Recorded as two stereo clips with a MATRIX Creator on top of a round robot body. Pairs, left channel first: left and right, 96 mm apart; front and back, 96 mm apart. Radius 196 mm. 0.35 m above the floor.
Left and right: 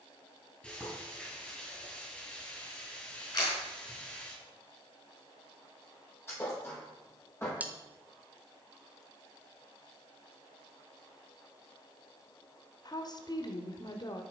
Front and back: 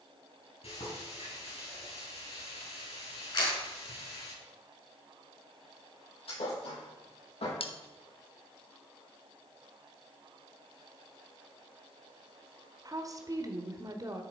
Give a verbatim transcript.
How speedy with my dog.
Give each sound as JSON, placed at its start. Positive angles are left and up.
{"t": 0.6, "sound": "frying", "azimuth_deg": 15, "distance_m": 7.0}
{"t": 3.3, "sound": "a camera shutter", "azimuth_deg": 45, "distance_m": 5.5}
{"t": 6.3, "sound": "a thud", "azimuth_deg": 25, "distance_m": 6.5}
{"t": 7.6, "sound": "cutlery clinking", "azimuth_deg": -15, "distance_m": 1.3}
{"t": 12.8, "sound": "a woman speaking", "azimuth_deg": 130, "distance_m": 2.0}